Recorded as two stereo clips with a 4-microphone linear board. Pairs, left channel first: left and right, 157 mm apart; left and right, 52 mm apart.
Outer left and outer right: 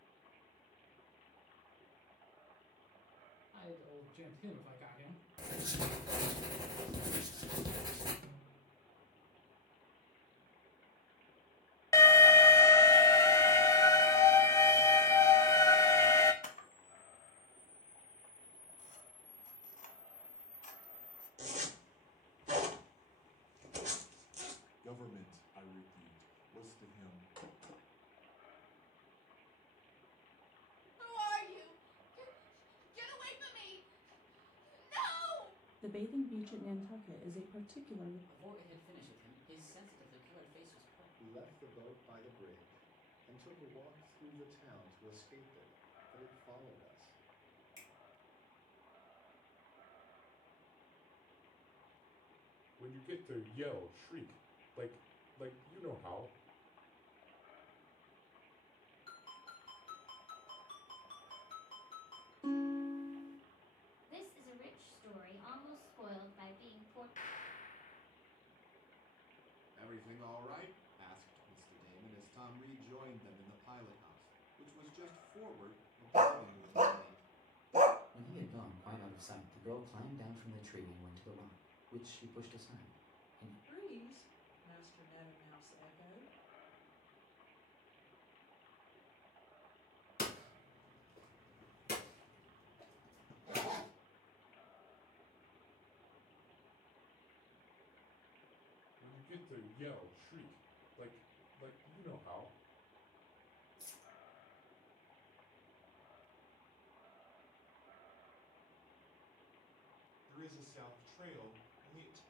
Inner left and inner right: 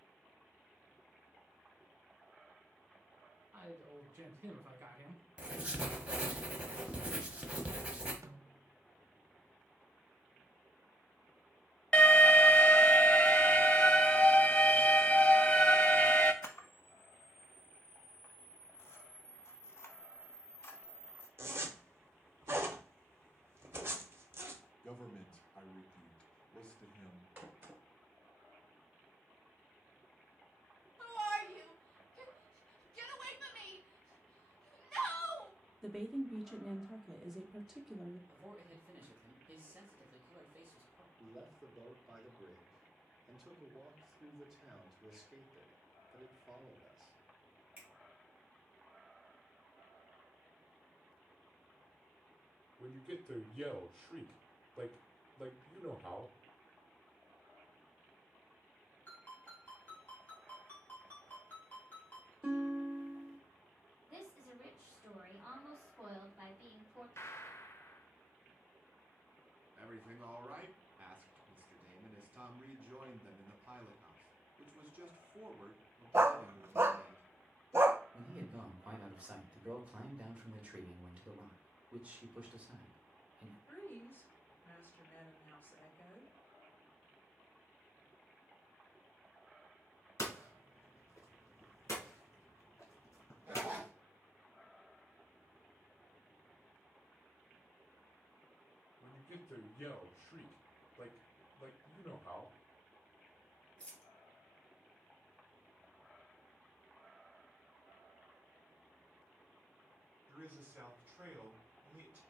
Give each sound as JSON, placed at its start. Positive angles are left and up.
{"t": 3.5, "sound": "a man speaking", "side_deg": -50, "distance_m": 1.6}
{"t": 5.4, "sound": "writing", "side_deg": -25, "distance_m": 1.0}
{"t": 8.2, "sound": "a snare drum", "side_deg": -70, "distance_m": 0.6}
{"t": 11.9, "sound": "an alarm", "side_deg": 20, "distance_m": 0.5}
{"t": 16.4, "sound": "a camera shutter", "side_deg": 50, "distance_m": 0.8}
{"t": 21.4, "sound": "a zipper", "side_deg": -50, "distance_m": 0.9}
{"t": 24.8, "sound": "a man speaking", "side_deg": 20, "distance_m": 1.0}
{"t": 27.4, "sound": "a crack", "side_deg": -30, "distance_m": 3.0}
{"t": 31.0, "sound": "a shout", "side_deg": 10, "distance_m": 3.5}
{"t": 35.8, "sound": "a woman speaking", "side_deg": -5, "distance_m": 0.9}
{"t": 38.3, "sound": "a man speaking", "side_deg": -30, "distance_m": 1.2}
{"t": 41.2, "sound": "a man speaking", "side_deg": -10, "distance_m": 1.4}
{"t": 47.8, "sound": "a finger snap", "side_deg": -25, "distance_m": 2.5}
{"t": 52.8, "sound": "a man speaking", "side_deg": -5, "distance_m": 0.9}
{"t": 59.1, "sound": "a ringtone", "side_deg": 35, "distance_m": 2.5}
{"t": 62.4, "sound": "a guitar", "side_deg": -30, "distance_m": 1.5}
{"t": 64.1, "sound": "a woman speaking", "side_deg": -10, "distance_m": 2.5}
{"t": 67.2, "sound": "a gunshot", "side_deg": 55, "distance_m": 0.5}
{"t": 69.8, "sound": "a man speaking", "side_deg": -35, "distance_m": 1.2}
{"t": 76.1, "sound": "a dog barking", "side_deg": -50, "distance_m": 0.5}
{"t": 78.1, "sound": "a man speaking", "side_deg": -25, "distance_m": 1.3}
{"t": 83.7, "sound": "a woman speaking", "side_deg": 40, "distance_m": 1.5}
{"t": 90.2, "sound": "hammering", "side_deg": 75, "distance_m": 1.9}
{"t": 93.5, "sound": "a zipper", "side_deg": -40, "distance_m": 2.5}
{"t": 99.0, "sound": "a man speaking", "side_deg": 60, "distance_m": 1.8}
{"t": 103.8, "sound": "a dropped coin", "side_deg": 25, "distance_m": 1.4}
{"t": 110.3, "sound": "a man speaking", "side_deg": -35, "distance_m": 3.0}